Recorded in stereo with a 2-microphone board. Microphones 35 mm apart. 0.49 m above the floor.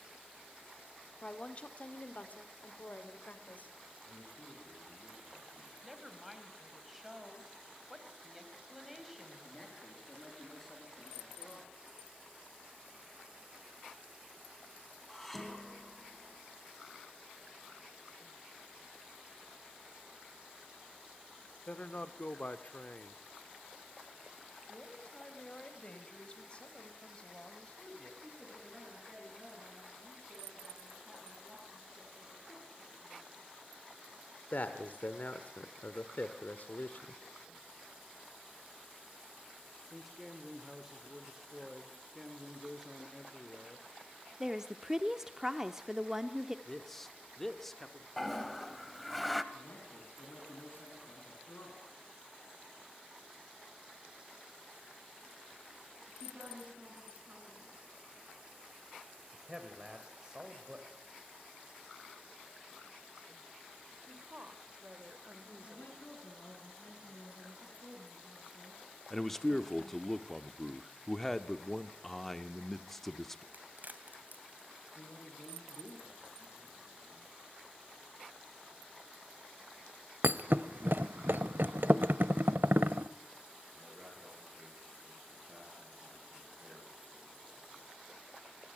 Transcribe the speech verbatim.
Fry one chopped onion in butter and pour over the crackers. Never mind the show. What's the explanation? Better not go by train. The only time we are in danger is when somebody comes along and sees it. That is the announcement of the fifth resolution. Since gambling houses were destroyed, gambling goes on everywhere. There is the prettiest prize for the one who hit this. This, Captain. Heavy, lad. Solid foot. And it was fearful to look on the brute, who had but one eye in the midst of its...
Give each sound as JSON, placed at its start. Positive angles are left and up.
{"t": 1.2, "sound": "a woman speaking", "side_deg": 25, "distance_m": 1.3}
{"t": 4.0, "sound": "a man speaking", "side_deg": 65, "distance_m": 7.5}
{"t": 5.8, "sound": "a woman speaking", "side_deg": -5, "distance_m": 3.5}
{"t": 9.4, "sound": "a man speaking", "side_deg": 10, "distance_m": 7.5}
{"t": 15.1, "sound": "dishes clattering", "side_deg": 5, "distance_m": 2.5}
{"t": 21.7, "sound": "a man speaking", "side_deg": 40, "distance_m": 0.9}
{"t": 24.7, "sound": "a man speaking", "side_deg": 30, "distance_m": 2.0}
{"t": 28.2, "sound": "a woman speaking", "side_deg": -10, "distance_m": 6.5}
{"t": 34.5, "sound": "a man speaking", "side_deg": 50, "distance_m": 1.1}
{"t": 39.9, "sound": "a man speaking", "side_deg": -10, "distance_m": 1.6}
{"t": 44.4, "sound": "a woman speaking", "side_deg": -15, "distance_m": 0.7}
{"t": 46.6, "sound": "a man speaking", "side_deg": 10, "distance_m": 1.2}
{"t": 48.2, "sound": "a toilet flushing", "side_deg": 0, "distance_m": 1.0}
{"t": 49.5, "sound": "a man speaking", "side_deg": 65, "distance_m": 4.5}
{"t": 56.2, "sound": "a woman speaking", "side_deg": -55, "distance_m": 5.5}
{"t": 59.3, "sound": "a man speaking", "side_deg": -20, "distance_m": 1.9}
{"t": 64.1, "sound": "a woman speaking", "side_deg": -35, "distance_m": 1.9}
{"t": 65.6, "sound": "a woman speaking", "side_deg": 80, "distance_m": 7.5}
{"t": 69.1, "sound": "a man speaking", "side_deg": 10, "distance_m": 0.9}
{"t": 73.5, "sound": "a crack", "side_deg": -55, "distance_m": 2.5}
{"t": 75.0, "sound": "a man speaking", "side_deg": 80, "distance_m": 7.0}
{"t": 80.2, "sound": "a thud", "side_deg": -75, "distance_m": 0.6}
{"t": 83.7, "sound": "a man speaking", "side_deg": -25, "distance_m": 7.0}